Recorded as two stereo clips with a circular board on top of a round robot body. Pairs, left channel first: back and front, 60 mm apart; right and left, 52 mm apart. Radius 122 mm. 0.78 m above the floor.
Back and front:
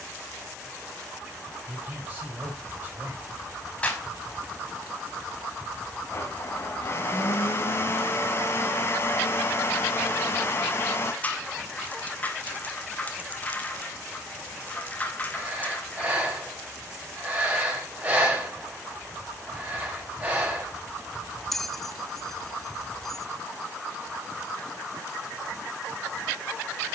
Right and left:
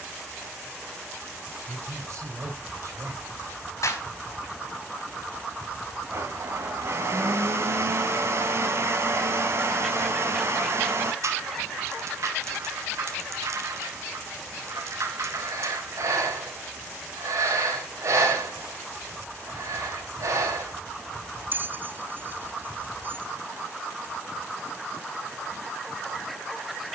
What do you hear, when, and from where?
1.7 s a man speaking: 60° left, 5 m
3.8 s a clap: 110° right, 3 m
6.1 s a blender: 130° left, 2.5 m
11.2 s a rattle: 115° left, 1.9 m
15.3 s breathing: 65° left, 4.5 m
21.5 s a bell: 95° left, 1.0 m